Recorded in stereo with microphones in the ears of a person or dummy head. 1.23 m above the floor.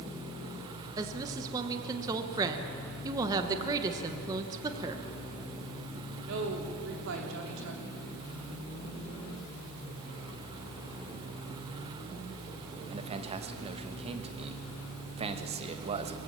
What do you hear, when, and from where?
1.0 s a woman speaking: 25° right (ahead or behind), 1.0 m
6.2 s a woman speaking: 70° right (ahead or behind), 3.5 m
12.9 s a man speaking: 25° right (ahead or behind), 1.0 m